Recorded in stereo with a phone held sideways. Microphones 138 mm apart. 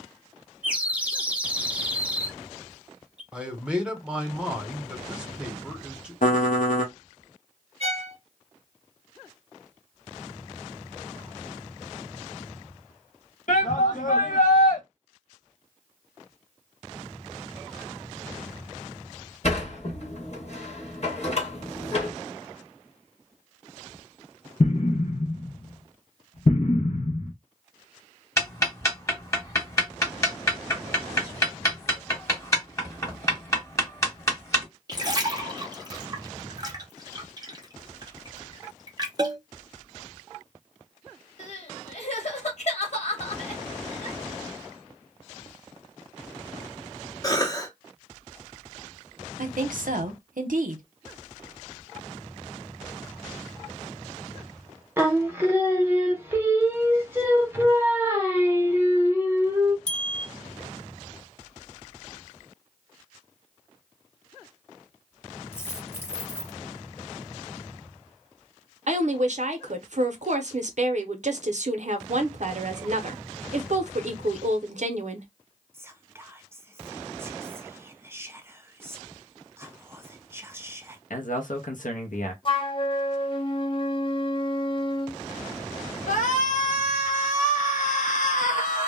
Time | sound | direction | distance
0.6 | a bird | 10° right (ahead or behind) | 0.6 m
3.3 | a man speaking | 5° right (ahead or behind) | 0.9 m
6.2 | typing on a keyboard | 75° left (ahead or behind) | 0.7 m
7.8 | a violin | 45° right (ahead or behind) | 1.0 m
13.5 | a shout | 70° left (ahead or behind) | 1.2 m
19.4 | a sliding door | 50° left (ahead or behind) | 1.1 m
24.6 | an explosion | 50° left (ahead or behind) | 0.6 m
28.4 | ticking | 20° left (ahead or behind) | 1.3 m
34.9 | a splash | 30° right (ahead or behind) | 0.8 m
41.4 | crying | 55° left (ahead or behind) | 1.0 m
47.2 | a cough | 25° left (ahead or behind) | 0.6 m
49.4 | a woman speaking | 80° right | 0.7 m
55.0 | singing | 15° right (ahead or behind) | 0.6 m
59.9 | a bell | 65° left (ahead or behind) | 1.4 m
65.5 | a dropped coin | 20° left (ahead or behind) | 1.4 m
68.9 | a woman speaking | 60° right (ahead or behind) | 0.6 m
75.7 | whispering | 20° right (ahead or behind) | 0.5 m
81.1 | a man speaking | 70° left (ahead or behind) | 0.5 m
82.5 | a flute | 40° left (ahead or behind) | 0.5 m
86.1 | a shout | 70° left (ahead or behind) | 0.6 m